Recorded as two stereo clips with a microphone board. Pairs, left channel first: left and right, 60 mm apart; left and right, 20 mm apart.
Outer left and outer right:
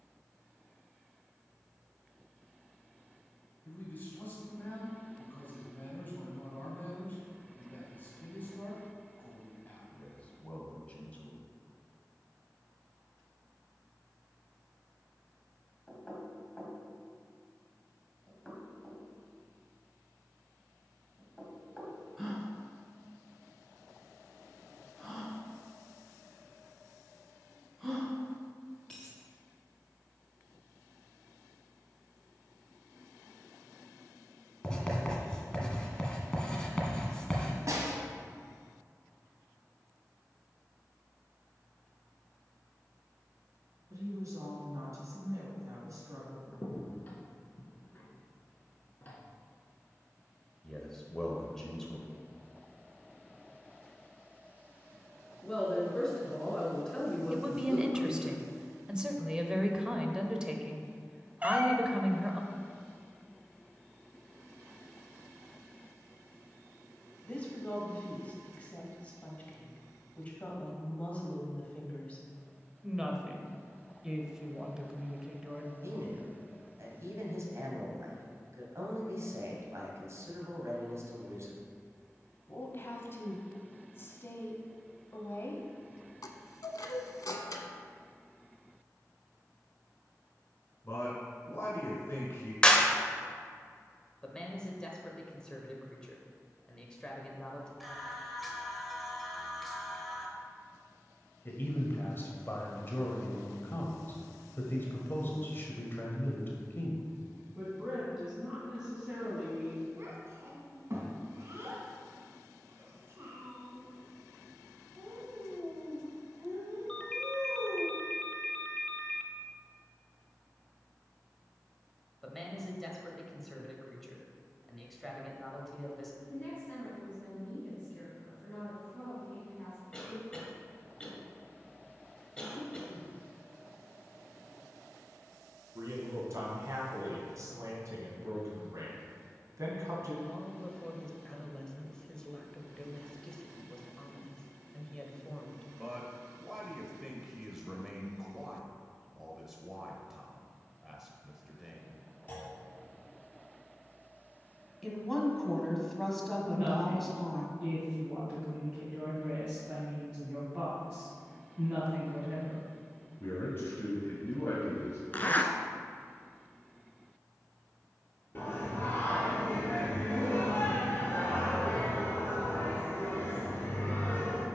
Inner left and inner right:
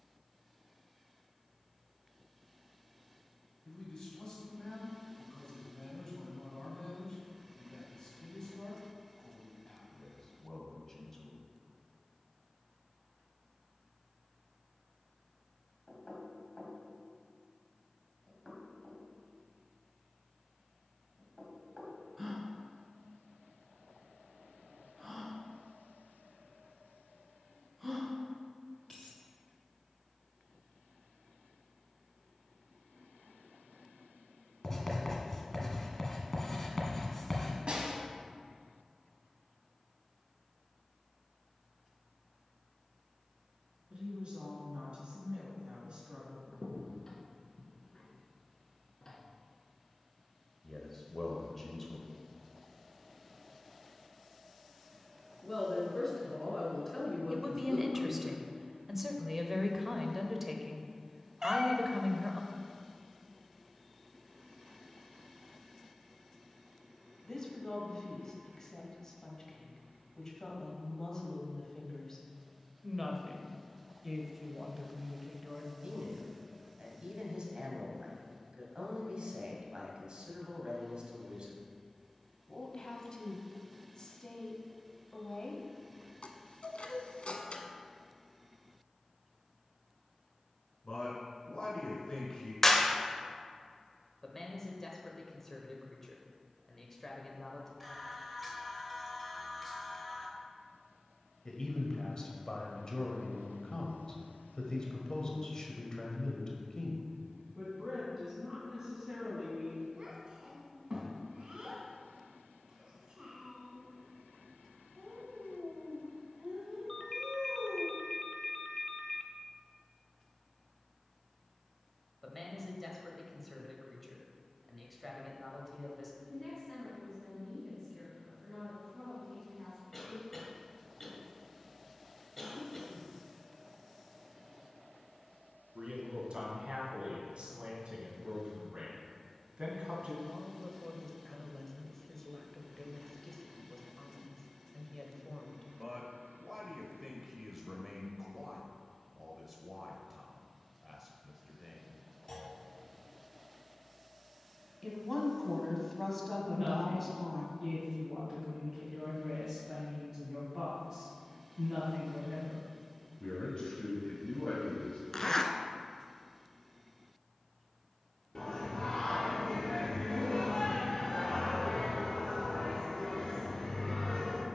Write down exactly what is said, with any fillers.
Do we distrust the man because his manners are not our manners, and that his feet is dark, or we act? Yes, well put, James Wood. But he resolved not to submit without a struggle. Yes, well put, James Wood. Well, then, first of all, I will tell you what it would be an interesting, and certainly a very kind undertaking, highly becoming her. This was all the feast, except sponge cake, which felt like muslin in the fingers. Nothing. If you want to communicate your... He knew that even his animal life could only be saved by a considerable readiness to lose it. Won't have to stay away? But why do you think he... But man is a desperately conservative creature, and the extravagant novelty... It even passed by a majority among the Commons that these proposals should be transmitted to the King. But bread does not necessarily mean... But man is a desperately conservative creature, and the extravagant novelty of this... The next senator was going to need a scarecrow for not a crow came past the table. Brienne looked unhappily at the slanting and broken ring, then cupped it... Long before his adolescence, his lack of domesticity was ominous, and he had formed... But why do you think he has remained quiet all this while, Tom? Asked Mister Dane. In one corner, thrust up on Dom's arm. If you want to communicate your address by means of your box, nothing whatever. We are interested in new ideas.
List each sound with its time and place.
3.6 s a man speaking: 30° left (ahead or behind), 2.5 m
9.9 s a man speaking: 25° left (ahead or behind), 1.9 m
15.9 s knocking: 10° left (ahead or behind), 1.7 m
22.2 s a gasp: centre (ahead or behind), 3 m
28.9 s a dropped coin: 10° left (ahead or behind), 3 m
34.6 s writing: 15° left (ahead or behind), 1.5 m
37.7 s a snare drum: 65° right (ahead or behind), 1.7 m
43.9 s a woman speaking: 60° right (ahead or behind), 2.5 m
46.5 s a crack: 30° left (ahead or behind), 1.8 m
50.6 s a man speaking: 10° left (ahead or behind), 1.1 m
55.4 s a woman speaking: 10° left (ahead or behind), 3 m
57.3 s a woman speaking: 15° right (ahead or behind), 0.9 m
61.4 s a cat meowing: 25° right (ahead or behind), 0.7 m
67.2 s a woman speaking: 25° left (ahead or behind), 1.6 m
72.8 s a woman speaking: 10° right (ahead or behind), 0.9 m
75.8 s a man speaking: 55° right (ahead or behind), 2 m
82.5 s a woman speaking: 40° left (ahead or behind), 1.4 m
86.2 s a chime: 80° left, 0.7 m
90.8 s a man speaking: 35° left (ahead or behind), 2.5 m
92.6 s a clap: 20° left (ahead or behind), 0.9 m
94.2 s a man speaking: 15° left (ahead or behind), 1.1 m
97.8 s singing: centre (ahead or behind), 1.5 m
101.5 s a man speaking: 35° left (ahead or behind), 1.6 m
107.5 s a woman speaking: 15° right (ahead or behind), 2 m
109.9 s a child speaking: 50° right (ahead or behind), 2.5 m
116.9 s a ringtone: 15° left (ahead or behind), 0.8 m
122.2 s a man speaking: 5° left (ahead or behind), 1.7 m
126.2 s a woman speaking: 15° left (ahead or behind), 3.5 m
129.9 s a cough: 15° left (ahead or behind), 2 m
135.8 s a man speaking: 60° right (ahead or behind), 2 m
140.2 s a woman speaking: 15° left (ahead or behind), 1.1 m
145.8 s a man speaking: 5° right (ahead or behind), 1.0 m
152.3 s a clunk: 25° left (ahead or behind), 3 m
154.8 s a woman speaking: 5° left (ahead or behind), 1.7 m
156.5 s a woman speaking: 20° right (ahead or behind), 2.5 m
163.2 s a man speaking: 40° left (ahead or behind), 1.6 m
165.1 s a zipper: 30° left (ahead or behind), 0.8 m
168.3 s singing: 35° left (ahead or behind), 2.5 m